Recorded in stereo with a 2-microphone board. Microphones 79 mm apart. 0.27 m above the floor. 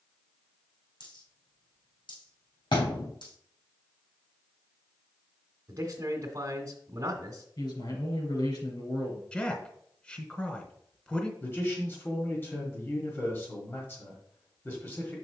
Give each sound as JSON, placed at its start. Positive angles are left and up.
{"t": 1.0, "sound": "a dropped coin", "side_deg": 85, "distance_m": 4.0}
{"t": 2.7, "sound": "a thud", "side_deg": 85, "distance_m": 3.5}
{"t": 5.7, "sound": "a man speaking", "side_deg": -40, "distance_m": 1.2}
{"t": 7.6, "sound": "a man speaking", "side_deg": 75, "distance_m": 4.0}
{"t": 9.3, "sound": "a man speaking", "side_deg": 10, "distance_m": 1.2}
{"t": 11.4, "sound": "a man speaking", "side_deg": 25, "distance_m": 1.5}